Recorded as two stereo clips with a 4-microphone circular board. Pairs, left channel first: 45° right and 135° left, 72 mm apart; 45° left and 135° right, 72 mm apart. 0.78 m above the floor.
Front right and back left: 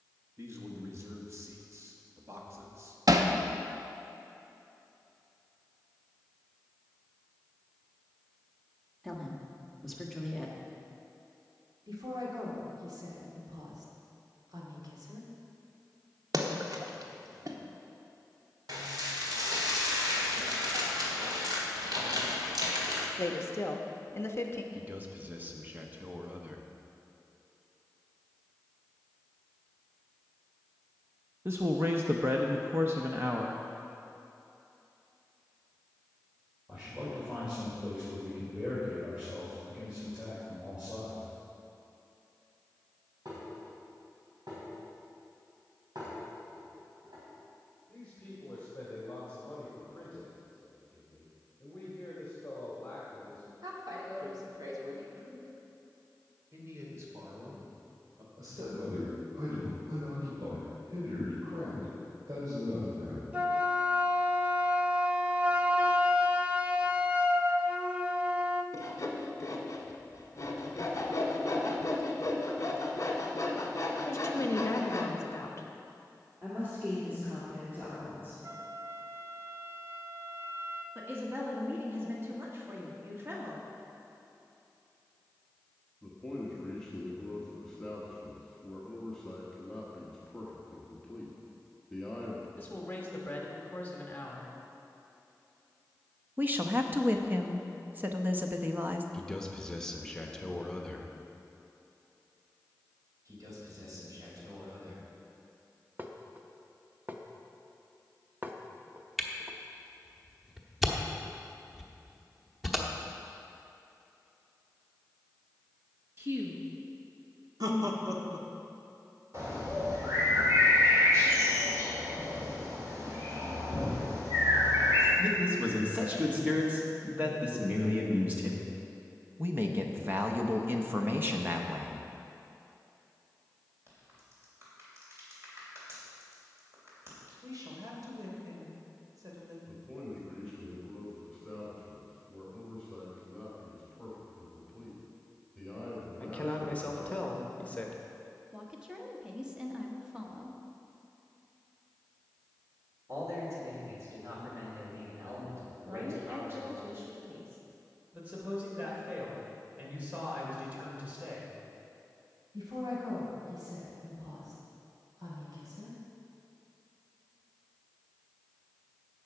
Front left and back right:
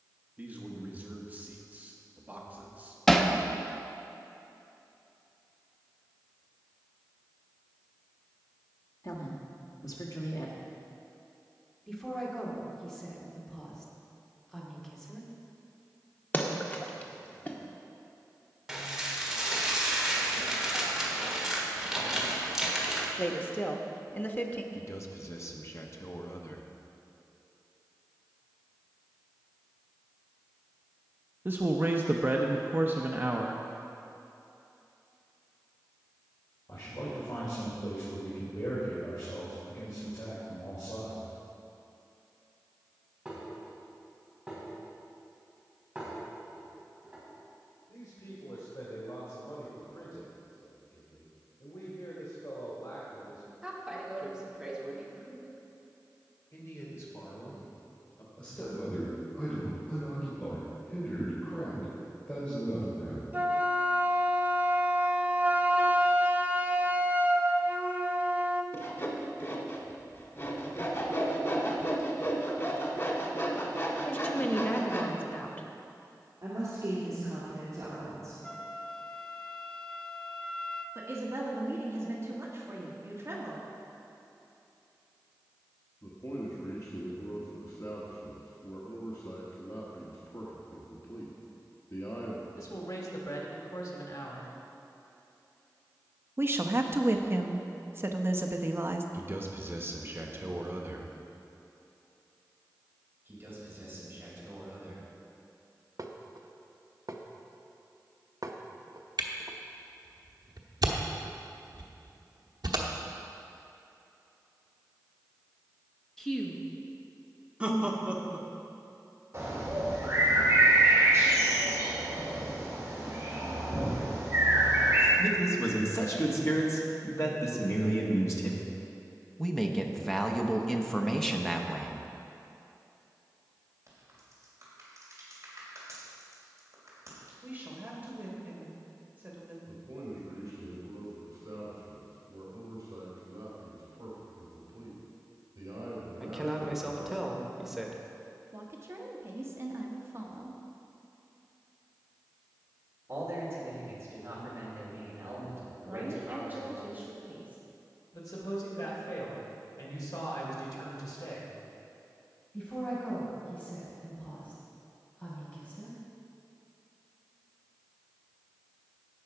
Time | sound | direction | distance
0.4 | a man speaking | 165° left | 1.5 m
3.1 | hammering | 130° left | 0.7 m
9.0 | a woman speaking | 45° left | 1.5 m
11.9 | a woman speaking | 130° left | 1.8 m
16.3 | a splash | 110° left | 1.0 m
18.7 | dishes clattering | 140° left | 1.8 m
23.2 | a woman speaking | 10° right | 0.8 m
24.7 | a man speaking | 80° left | 1.0 m
31.4 | a man speaking | straight behind | 0.6 m
36.7 | a man speaking | 60° left | 3 m
43.2 | dishes clattering | 145° left | 4 m
47.9 | a man speaking | 20° left | 2 m
53.6 | a woman speaking | 145° left | 2 m
56.5 | a man speaking | 90° left | 2.5 m
58.4 | a man speaking | 120° left | 2.5 m
63.3 | a flute | 175° right | 0.6 m
68.7 | sawing | 5° right | 1.3 m
74.0 | a woman speaking | 10° right | 1.0 m
76.4 | a woman speaking | 165° right | 2 m
78.4 | a flute | 120° left | 0.5 m
81.0 | a woman speaking | 175° right | 1.6 m
86.0 | a man speaking | 35° left | 1.2 m
92.6 | a man speaking | 20° left | 1.9 m
96.4 | a woman speaking | 170° right | 0.8 m
99.1 | a man speaking | 120° right | 1.1 m
103.2 | a man speaking | 165° left | 3.5 m
106.0 | dishes clattering | 160° right | 0.7 m
109.2 | a camera shutter | 135° right | 1.0 m
116.2 | a woman speaking | 120° left | 1.2 m
117.6 | laughter | 150° left | 1.4 m
119.3 | a bird | 175° left | 2.5 m
125.2 | a man speaking | 75° left | 1.6 m
129.4 | a man speaking | 125° left | 0.9 m
133.9 | a crack | straight behind | 3 m
137.4 | a woman speaking | 160° left | 2.5 m
139.7 | a man speaking | 145° right | 2.5 m
146.2 | a man speaking | 60° right | 1.1 m
148.5 | a woman speaking | 155° right | 1.1 m
153.1 | a man speaking | 175° left | 3 m
155.8 | a woman speaking | 175° left | 1.3 m
158.1 | a man speaking | 70° left | 2.5 m
162.5 | a woman speaking | 115° left | 4 m